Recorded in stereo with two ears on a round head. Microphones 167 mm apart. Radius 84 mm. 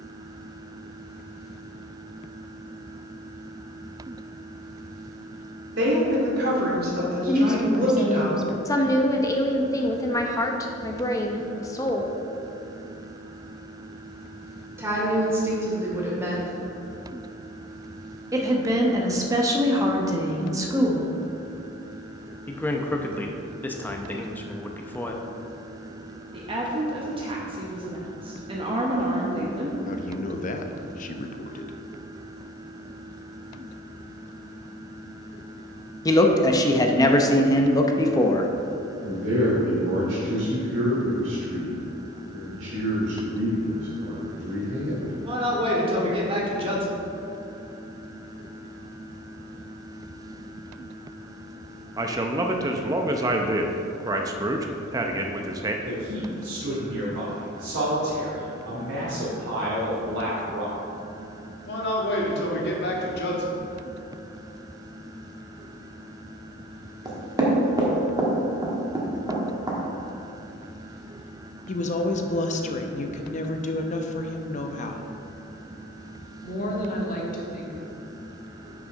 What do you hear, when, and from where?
5.8 s a woman speaking: 60° right (ahead or behind), 2.0 m; by 8.3 s 40° right (ahead or behind), 3 m
7.3 s a woman speaking: 5° right (ahead or behind), 0.8 m
8.7 s a woman speaking: 15° left (ahead or behind), 0.6 m
14.8 s a woman speaking: 15° right (ahead or behind), 2 m
18.3 s a woman speaking: 20° right (ahead or behind), 0.9 m
22.5 s a man speaking: 10° left (ahead or behind), 0.6 m
26.3 s a woman speaking: 30° right (ahead or behind), 0.9 m
29.9 s a man speaking: 40° left (ahead or behind), 0.6 m
36.0 s a man speaking: 20° left (ahead or behind), 0.6 m
39.0 s a man speaking: 65° right (ahead or behind), 2 m
45.2 s a man speaking: 30° right (ahead or behind), 1.8 m
52.0 s a man speaking: 20° right (ahead or behind), 0.5 m
55.9 s a man speaking: 65° right (ahead or behind), 2.0 m
61.7 s a man speaking: 60° left (ahead or behind), 1.5 m
67.0 s knocking: 20° right (ahead or behind), 1.5 m
71.7 s a woman speaking: 35° left (ahead or behind), 0.6 m
76.4 s a woman speaking: 45° left (ahead or behind), 1.5 m